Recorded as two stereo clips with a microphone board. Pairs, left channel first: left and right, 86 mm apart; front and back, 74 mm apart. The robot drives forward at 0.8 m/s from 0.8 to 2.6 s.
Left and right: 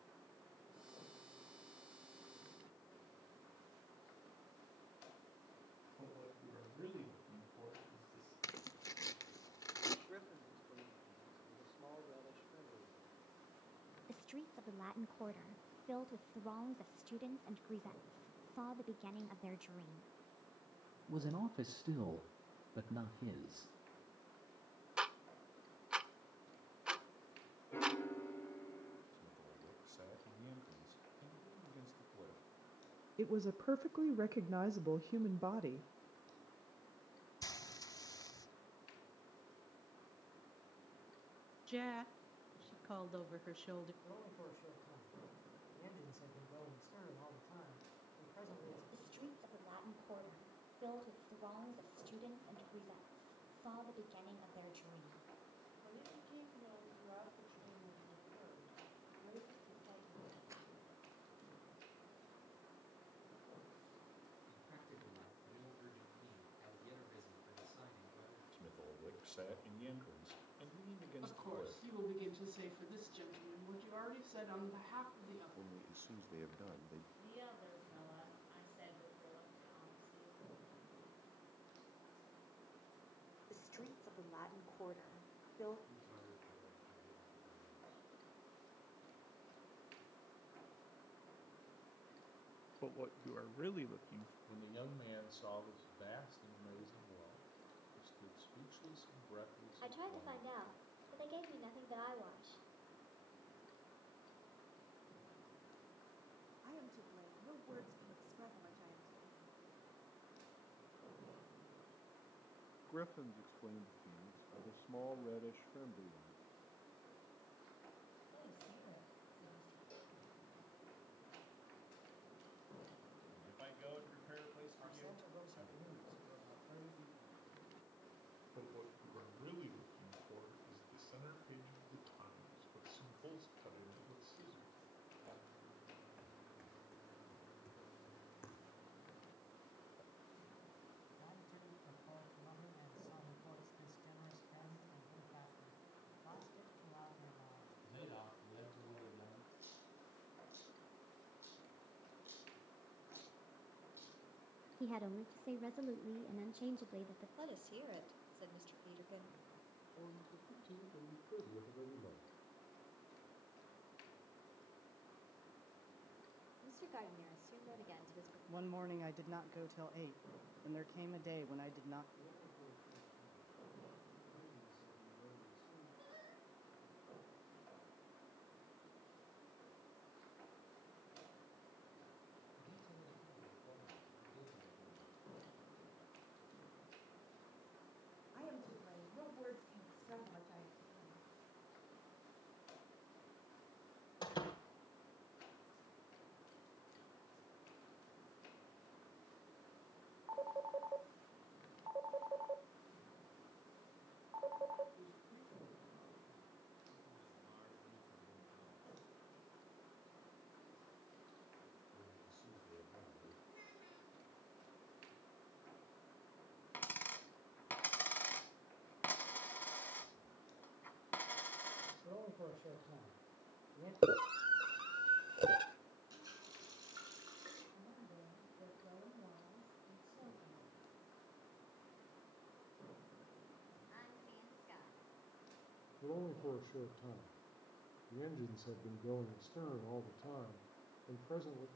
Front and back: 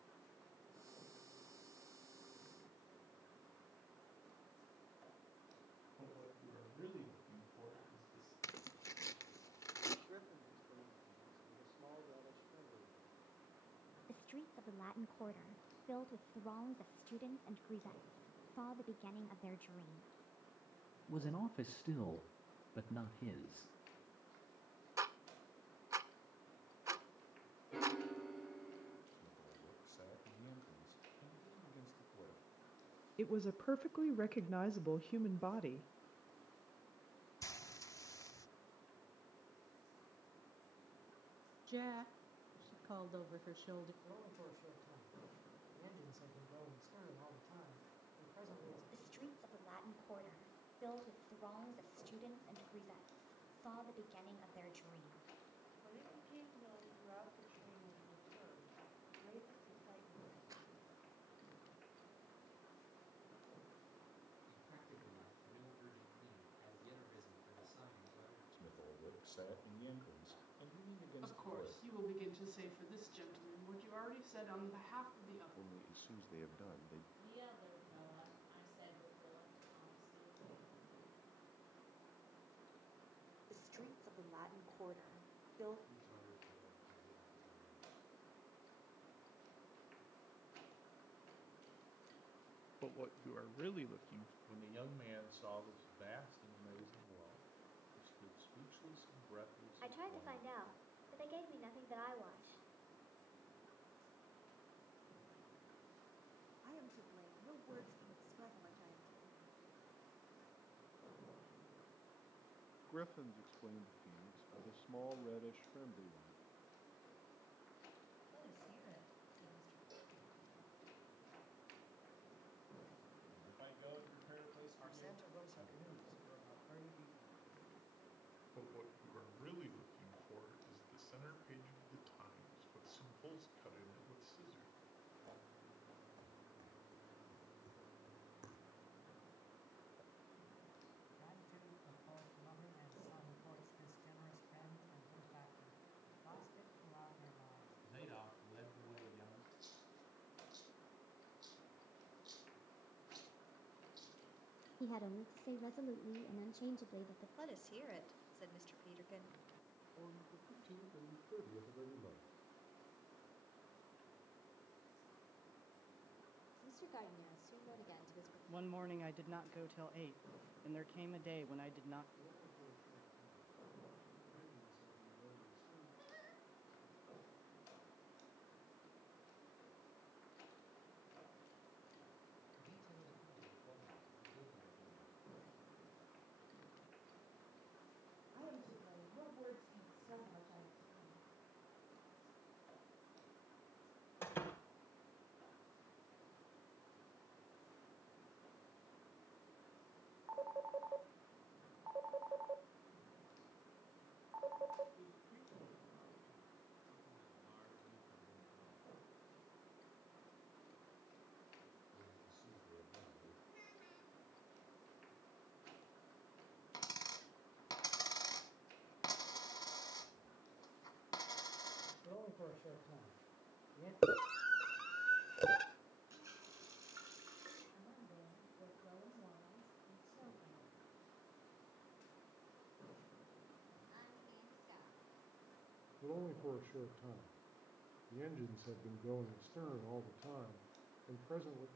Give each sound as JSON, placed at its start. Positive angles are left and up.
{"t": 6.0, "sound": "a man speaking", "azimuth_deg": -140, "distance_m": 5.5}
{"t": 8.4, "sound": "tearing paper", "azimuth_deg": 45, "distance_m": 0.7}
{"t": 10.1, "sound": "a man speaking", "azimuth_deg": -175, "distance_m": 2.0}
{"t": 14.1, "sound": "a woman speaking", "azimuth_deg": -20, "distance_m": 0.6}
{"t": 21.1, "sound": "a man speaking", "azimuth_deg": -65, "distance_m": 0.9}
{"t": 25.0, "sound": "ticking", "azimuth_deg": -165, "distance_m": 0.6}
{"t": 27.7, "sound": "a piano", "azimuth_deg": 90, "distance_m": 0.6}
{"t": 29.1, "sound": "a man speaking", "azimuth_deg": -45, "distance_m": 3.5}
{"t": 33.2, "sound": "a woman speaking", "azimuth_deg": -75, "distance_m": 0.6}
{"t": 37.4, "sound": "frying", "azimuth_deg": 45, "distance_m": 0.5}
{"t": 41.7, "sound": "a woman speaking", "azimuth_deg": -175, "distance_m": 1.0}
{"t": 44.0, "sound": "a man speaking", "azimuth_deg": 145, "distance_m": 3.5}
{"t": 48.9, "sound": "a woman speaking", "azimuth_deg": -85, "distance_m": 4.0}
{"t": 55.8, "sound": "a woman speaking", "azimuth_deg": -110, "distance_m": 4.0}
{"t": 60.5, "sound": "a rattle", "azimuth_deg": -145, "distance_m": 3.0}
{"t": 64.5, "sound": "a man speaking", "azimuth_deg": -145, "distance_m": 9.0}
{"t": 68.5, "sound": "a man speaking", "azimuth_deg": -10, "distance_m": 3.0}
{"t": 71.2, "sound": "a woman speaking", "azimuth_deg": -105, "distance_m": 6.5}
{"t": 75.6, "sound": "a man speaking", "azimuth_deg": -50, "distance_m": 0.8}
{"t": 77.2, "sound": "a woman speaking", "azimuth_deg": -160, "distance_m": 5.5}
{"t": 83.5, "sound": "a woman speaking", "azimuth_deg": 140, "distance_m": 2.0}
{"t": 85.9, "sound": "a man speaking", "azimuth_deg": -165, "distance_m": 9.0}
{"t": 92.8, "sound": "a man speaking", "azimuth_deg": 55, "distance_m": 0.5}
{"t": 94.5, "sound": "a man speaking", "azimuth_deg": 115, "distance_m": 2.5}
{"t": 99.8, "sound": "a woman speaking", "azimuth_deg": -120, "distance_m": 3.0}
{"t": 106.6, "sound": "a woman speaking", "azimuth_deg": -135, "distance_m": 1.6}
{"t": 112.9, "sound": "a man speaking", "azimuth_deg": 60, "distance_m": 0.9}
{"t": 118.3, "sound": "a woman speaking", "azimuth_deg": 85, "distance_m": 4.5}
{"t": 119.9, "sound": "a cowbell", "azimuth_deg": 165, "distance_m": 8.0}
{"t": 123.3, "sound": "a man speaking", "azimuth_deg": -165, "distance_m": 5.0}
{"t": 124.8, "sound": "a man speaking", "azimuth_deg": -85, "distance_m": 4.0}
{"t": 128.6, "sound": "a man speaking", "azimuth_deg": -95, "distance_m": 3.5}
{"t": 135.2, "sound": "footsteps", "azimuth_deg": -150, "distance_m": 4.0}
{"t": 141.1, "sound": "a man speaking", "azimuth_deg": 55, "distance_m": 3.5}
{"t": 147.8, "sound": "a man speaking", "azimuth_deg": 80, "distance_m": 6.0}
{"t": 149.5, "sound": "a dropped coin", "azimuth_deg": -150, "distance_m": 7.0}
{"t": 154.8, "sound": "a woman speaking", "azimuth_deg": -20, "distance_m": 1.0}
{"t": 157.4, "sound": "a woman speaking", "azimuth_deg": -85, "distance_m": 2.5}
{"t": 160.0, "sound": "a man speaking", "azimuth_deg": 100, "distance_m": 3.0}
{"t": 166.6, "sound": "a woman speaking", "azimuth_deg": -30, "distance_m": 2.5}
{"t": 168.5, "sound": "a man speaking", "azimuth_deg": -120, "distance_m": 0.7}
{"t": 172.2, "sound": "a man speaking", "azimuth_deg": 100, "distance_m": 8.5}
{"t": 176.0, "sound": "singing", "azimuth_deg": -100, "distance_m": 3.5}
{"t": 182.6, "sound": "a man speaking", "azimuth_deg": 85, "distance_m": 4.0}
{"t": 188.3, "sound": "a woman speaking", "azimuth_deg": 180, "distance_m": 4.5}
{"t": 194.2, "sound": "a door slam", "azimuth_deg": 60, "distance_m": 3.0}
{"t": 200.3, "sound": "a phone ringing", "azimuth_deg": -130, "distance_m": 1.7}
{"t": 204.9, "sound": "a man speaking", "azimuth_deg": -115, "distance_m": 7.5}
{"t": 211.9, "sound": "a man speaking", "azimuth_deg": 170, "distance_m": 8.0}
{"t": 213.5, "sound": "a child speaking", "azimuth_deg": -75, "distance_m": 6.5}
{"t": 216.7, "sound": "a dropped coin", "azimuth_deg": 25, "distance_m": 1.3}
{"t": 222.0, "sound": "a man speaking", "azimuth_deg": -65, "distance_m": 3.5}
{"t": 224.0, "sound": "a scream", "azimuth_deg": -80, "distance_m": 3.5}
{"t": 226.1, "sound": "a running tap", "azimuth_deg": -135, "distance_m": 5.0}
{"t": 227.7, "sound": "a woman speaking", "azimuth_deg": -115, "distance_m": 4.5}
{"t": 233.9, "sound": "a woman speaking", "azimuth_deg": 160, "distance_m": 5.5}
{"t": 236.0, "sound": "a man speaking", "azimuth_deg": 115, "distance_m": 1.6}